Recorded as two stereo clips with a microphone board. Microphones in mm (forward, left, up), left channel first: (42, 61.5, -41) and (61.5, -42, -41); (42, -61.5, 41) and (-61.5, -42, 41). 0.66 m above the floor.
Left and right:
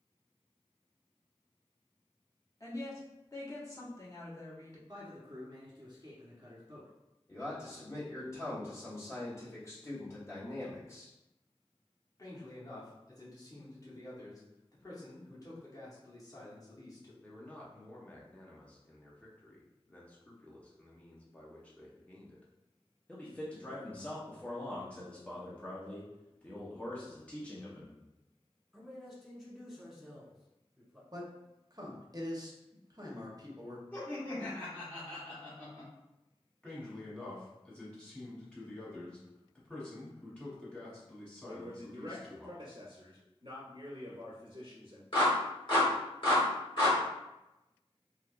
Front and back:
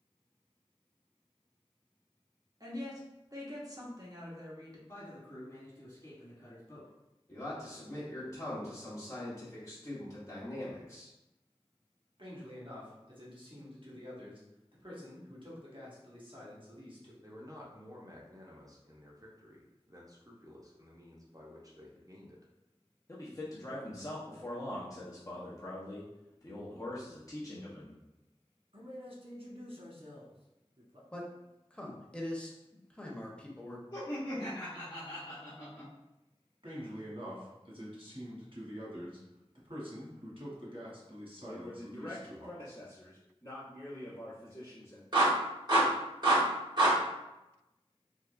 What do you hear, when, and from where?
2.6 s a woman speaking: 135° left, 0.9 m
4.9 s a man speaking: 55° right, 1.6 m
7.3 s a man speaking: 40° left, 1.6 m
12.2 s a man speaking: 145° left, 0.9 m
17.2 s a man speaking: 160° left, 0.6 m
23.1 s a man speaking: 30° left, 0.6 m
28.7 s a man speaking: 170° right, 1.0 m
31.1 s a man speaking: 85° right, 0.7 m
33.9 s laughter: 25° left, 1.2 m
36.6 s a man speaking: 175° left, 1.3 m
41.5 s a man speaking: 70° right, 1.0 m
45.1 s a clap: 125° left, 1.5 m